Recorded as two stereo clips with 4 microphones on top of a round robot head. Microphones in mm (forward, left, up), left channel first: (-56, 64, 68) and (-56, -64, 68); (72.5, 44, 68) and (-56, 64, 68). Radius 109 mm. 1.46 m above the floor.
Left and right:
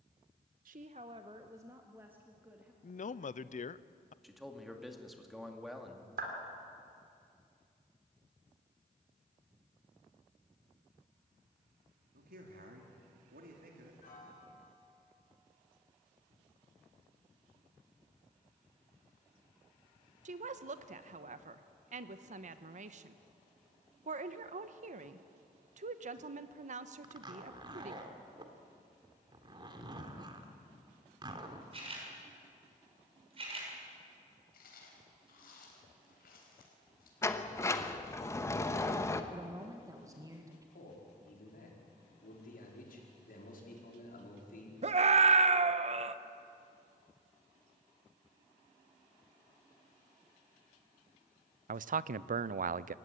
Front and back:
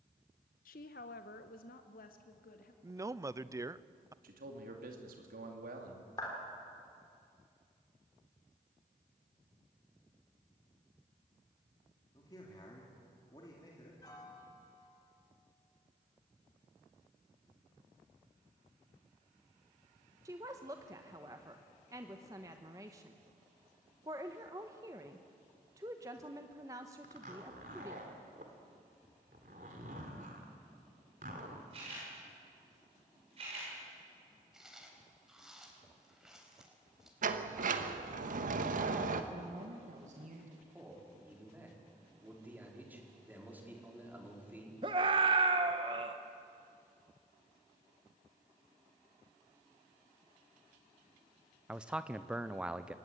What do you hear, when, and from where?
0.7 s a woman speaking: 50° right, 0.7 m; by 2.7 s 10° right, 2.5 m
2.8 s a man speaking: 105° left, 0.7 m
4.2 s a man speaking: straight behind, 2.5 m
6.2 s a clap: 80° right, 3.5 m
12.1 s a man speaking: 80° right, 2.5 m
14.0 s a piano: 50° left, 8.5 m
20.2 s a woman speaking: 115° right, 1.0 m
27.0 s a zipper: 140° right, 1.8 m
31.7 s a camera shutter: 135° right, 6.5 m
34.5 s chewing: 85° left, 4.5 m
37.2 s a sliding door: 155° left, 1.2 m
39.3 s a man speaking: 155° right, 2 m
40.8 s a man speaking: 95° left, 4.5 m
44.8 s a scream: 125° right, 1.1 m
51.7 s a man speaking: 105° right, 0.6 m